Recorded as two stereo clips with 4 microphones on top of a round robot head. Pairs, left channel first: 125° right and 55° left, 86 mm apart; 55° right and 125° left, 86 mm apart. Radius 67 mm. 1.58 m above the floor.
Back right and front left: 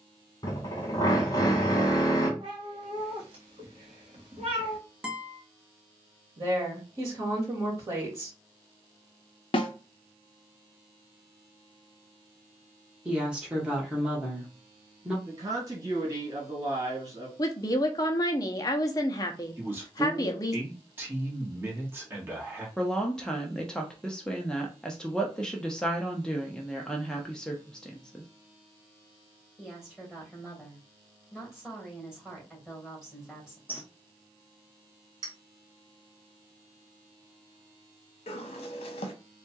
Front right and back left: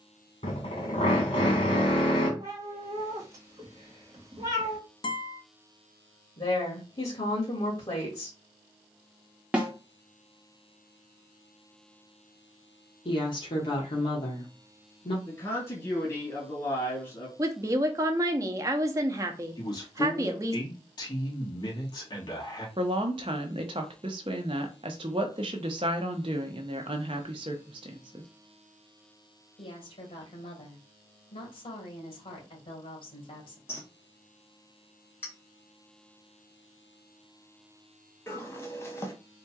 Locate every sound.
0.4 s a drill: 75° right, 1.2 m
2.4 s a cat meowing: 75° left, 1.2 m
5.0 s a guitar: 25° right, 0.8 m
6.4 s a woman speaking: straight ahead, 1.9 m
9.5 s a snare drum: 155° right, 0.8 m
13.1 s a woman speaking: 25° right, 1.5 m
15.2 s a man speaking: 5° left, 2.5 m
17.4 s a woman speaking: straight behind, 0.7 m
19.6 s a man speaking: 10° right, 1.8 m
22.8 s a woman speaking: 155° left, 0.7 m
29.6 s a woman speaking: 30° right, 2 m
33.7 s a bird: 85° right, 0.8 m
35.2 s a clink: 10° left, 2 m
38.3 s a bird: 120° right, 0.9 m